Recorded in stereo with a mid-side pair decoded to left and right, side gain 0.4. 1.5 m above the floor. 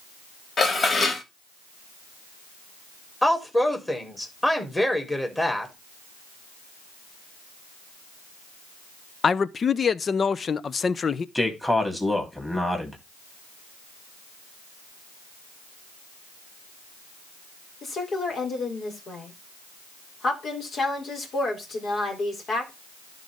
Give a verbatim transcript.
I'll throw things. I'm very good at that. I repudiate the notion of central heat. Jake caught his look and nodded. The circular ended in this way. Hopkins challenges Forbes to deny these facts.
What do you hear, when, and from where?
0.6 s dishes clattering: 40° left, 1.8 m
3.2 s a woman speaking: 15° left, 3.5 m
9.2 s a man speaking: 45° left, 0.6 m
11.3 s a man speaking: 10° left, 3.5 m
17.8 s a woman speaking: 55° left, 3.5 m